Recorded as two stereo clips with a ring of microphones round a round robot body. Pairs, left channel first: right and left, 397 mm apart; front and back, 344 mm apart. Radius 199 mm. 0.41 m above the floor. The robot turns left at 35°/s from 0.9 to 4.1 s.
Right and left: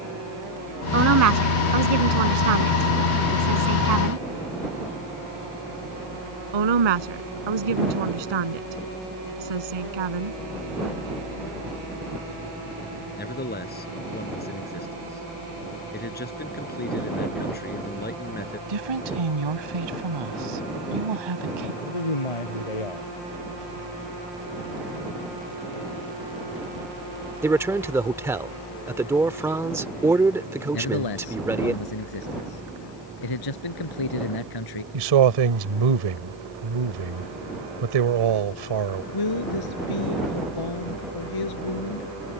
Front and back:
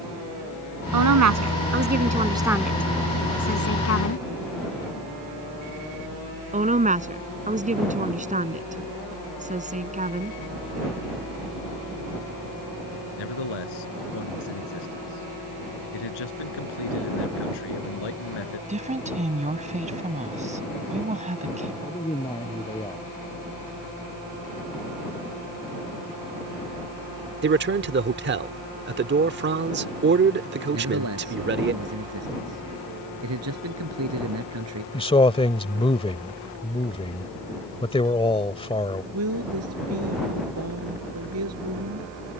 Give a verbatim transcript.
Oh, no matter. I was given to understand it. It says safe haven. Oh, no matter. I was given to understand it. It says safe cabin. Nevertheless, one was in existence. It had just been completed in that country of enlightened method. Different in your fate from us. You will have a king. You might regret. They returned to the hotel. At the door, Franz ordered the coachman to be ready. It was in existence. It had just been completed in that country. You saw things moving, moving, but they were all far away. Will this be all for his wound?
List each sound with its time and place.
0.9 s a woman speaking: 150° left; by 4.2 s 40° left
6.5 s a woman speaking: 110° left
13.2 s a man speaking: 25° right
18.7 s a woman speaking: 110° left
21.8 s a man speaking: 80° right
27.4 s a man speaking: 170° left
30.7 s a man speaking: 125° right
34.9 s a man speaking: 75° left
39.1 s a woman speaking: 125° right